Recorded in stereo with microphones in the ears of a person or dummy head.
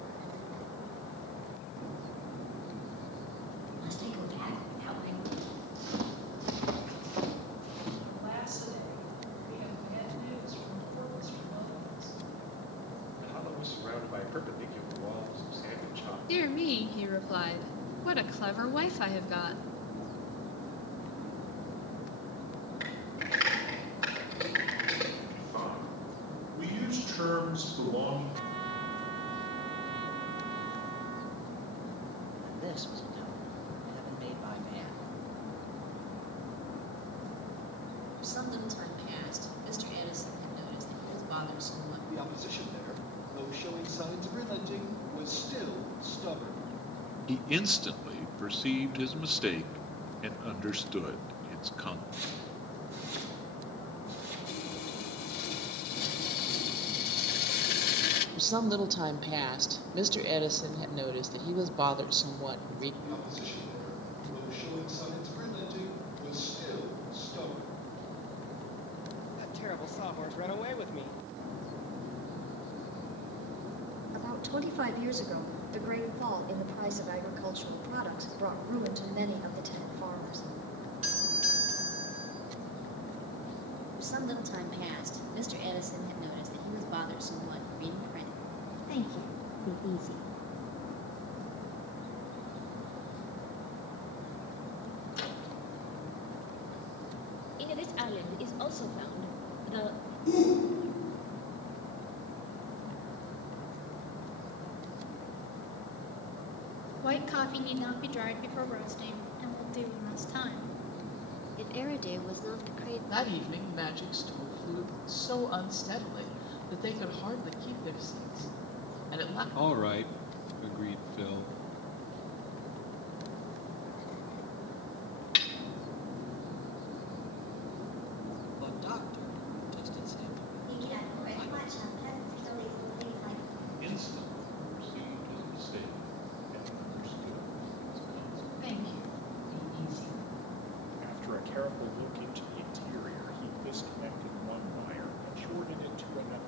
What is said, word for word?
Must I go back? How would I go? Lassity, we have bad news from the purpose remotes. The hollow was surrounded by perpendicular walls of sand and chalk. Dear me, he replied. What a clever wife I have got. We use terms belonging to... And this was a town, heaven made by man. For some little time past, Mister Edison had noticed that he was bothered so much. The opposition there, though showing signs of relenting, was still stubborn. He instantly perceived his mistake and understood its consequences. For some little time past, Mister Edison had noticed that he was bothered somewhat. The opposition there, though showing signs of relenting, was still stubborn. That terrible sawhorse ran away with me. About twenty-five years ago, the great fall in the price of agricultural products brought ruin to many of the tenant farmers. For some little time past, Mister Edison had noticed that he was bothered somewhat reading print. Thank you. Be easy. In this island is also found the... White coffee need not be dried before roasting, and will do in less time. If Eriday was not the creator... That evening, the magic stool flew so unsteadily that they could hardly keep their seats. And it left... All right, agreed Phil. But doctor, protested Sandy. We cannot pour as much unnecessary little things like... Instantly perceived his mistake and understood its consequences. Thank you. Be easy. After a careful look into the interior, he disconnected one wire and shorted it to another.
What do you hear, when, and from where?
3.8 s a woman speaking: 60° right (ahead or behind), 5.5 m; by 5.2 s 70° right (ahead or behind), 6.5 m
5.2 s footsteps: 70° right (ahead or behind), 3.5 m; by 8.0 s 25° right (ahead or behind), 3.5 m
8.1 s a woman speaking: 75° right (ahead or behind), 9 m
13.2 s a man speaking: 10° right (ahead or behind), 4 m
16.3 s a woman speaking: 80° left, 0.9 m
22.8 s typing on a keyboard: 10° right (ahead or behind), 4 m
25.2 s a man speaking: 65° right (ahead or behind), 3.5 m
28.3 s a trumpet: 25° right (ahead or behind), 0.9 m
32.4 s a man speaking: 25° right (ahead or behind), 1.8 m
38.2 s a woman speaking: 80° right, 4 m
42.1 s a man speaking: 10° right (ahead or behind), 3 m
47.3 s a man speaking: 5° right (ahead or behind), 0.6 m
52.1 s chopping: 45° right (ahead or behind), 3.5 m
54.5 s sawing: 45° left (ahead or behind), 1.0 m
58.4 s a woman speaking: 25° right (ahead or behind), 0.8 m
63.0 s a man speaking: centre (ahead or behind), 6.5 m
69.4 s a man speaking: 35° left (ahead or behind), 0.8 m
74.1 s a woman speaking: 55° right (ahead or behind), 1.9 m
81.0 s a doorbell: 35° right (ahead or behind), 2.5 m
84.0 s a woman speaking: 45° right (ahead or behind), 1.4 m
88.9 s a woman speaking: 50° left (ahead or behind), 0.8 m
95.1 s a microwave: 55° left (ahead or behind), 1.3 m
97.6 s a woman speaking: 45° left (ahead or behind), 1.3 m
100.3 s a shout: 65° left (ahead or behind), 1.6 m
107.0 s a woman speaking: 60° left (ahead or behind), 2 m
111.6 s a woman speaking: 5° left (ahead or behind), 0.7 m
113.1 s a woman speaking: 25° left (ahead or behind), 1.8 m
119.5 s a man speaking: 65° left (ahead or behind), 0.7 m
125.3 s a snare drum: 35° left (ahead or behind), 1.4 m
128.6 s a man speaking: 90° left, 1.9 m
130.6 s a woman speaking: 55° right (ahead or behind), 7.5 m
133.6 s a man speaking: 75° right (ahead or behind), 1.8 m
138.6 s a woman speaking: 10° left (ahead or behind), 5 m
141.0 s a man speaking: 45° right (ahead or behind), 1.6 m